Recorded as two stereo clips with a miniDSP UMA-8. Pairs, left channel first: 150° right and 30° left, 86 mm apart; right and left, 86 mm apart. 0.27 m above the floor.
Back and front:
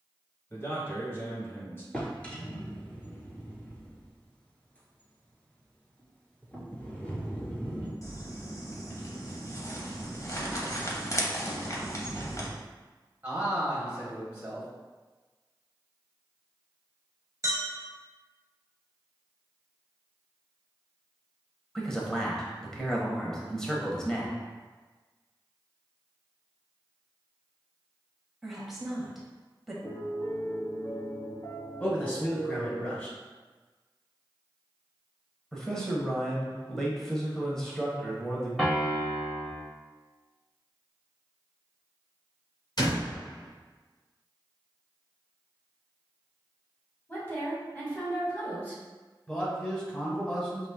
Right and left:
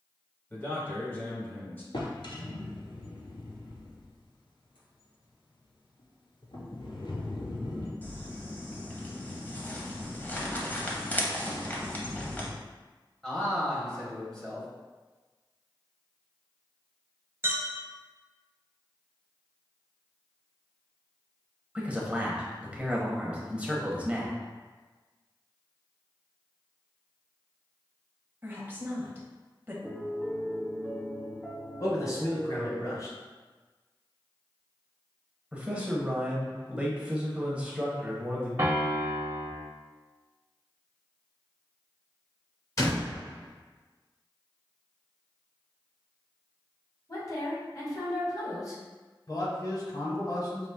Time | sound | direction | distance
0.5 | a man speaking | 130° right | 1.6 m
1.9 | a drawer | 75° right | 1.0 m
8.0 | crumpling | 145° right | 0.9 m
13.2 | a man speaking | 10° right | 1.2 m
17.4 | a clink | 45° left | 1.1 m
21.8 | a man speaking | 140° left | 0.9 m
28.4 | a woman speaking | 115° left | 1.0 m
29.9 | a piano | 175° right | 0.7 m
31.8 | a man speaking | 85° right | 1.8 m
35.5 | a man speaking | 140° left | 0.9 m
38.6 | a piano | 120° left | 1.8 m
42.8 | a door slam | 135° right | 1.7 m
47.1 | a woman speaking | 95° right | 1.8 m
49.3 | a man speaking | 80° right | 1.5 m